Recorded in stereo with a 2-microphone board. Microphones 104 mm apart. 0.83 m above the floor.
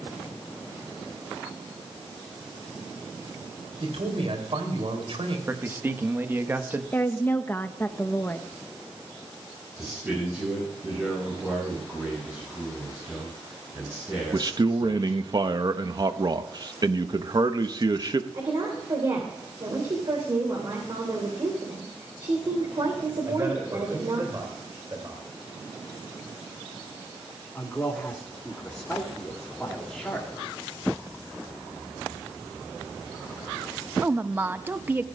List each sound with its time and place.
3.8 s a man speaking: 65° right (ahead or behind), 3 m
5.5 s a man speaking: 25° right (ahead or behind), 1.1 m
6.9 s a woman speaking: 20° left (ahead or behind), 0.7 m
9.8 s a man speaking: 15° right (ahead or behind), 7.5 m
14.3 s a man speaking: 40° right (ahead or behind), 0.8 m
18.3 s a woman speaking: 45° right (ahead or behind), 3.5 m
23.3 s a man speaking: 35° right (ahead or behind), 2.5 m
27.6 s a man speaking: 10° left (ahead or behind), 2.5 m
34.0 s a woman speaking: 20° right (ahead or behind), 0.6 m